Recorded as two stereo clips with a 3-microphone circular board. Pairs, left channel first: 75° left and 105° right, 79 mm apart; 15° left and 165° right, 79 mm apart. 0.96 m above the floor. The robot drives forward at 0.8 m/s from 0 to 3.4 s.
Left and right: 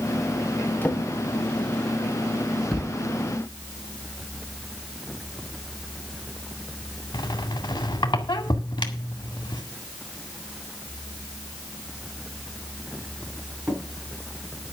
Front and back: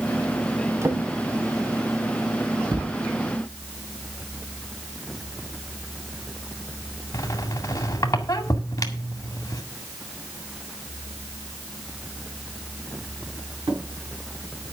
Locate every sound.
0.8 s a drawer: 140° left, 1.9 m; by 2.9 s 160° left, 3.5 m
7.1 s a squeak: 60° left, 1.9 m
13.7 s a drawer: 170° right, 4.5 m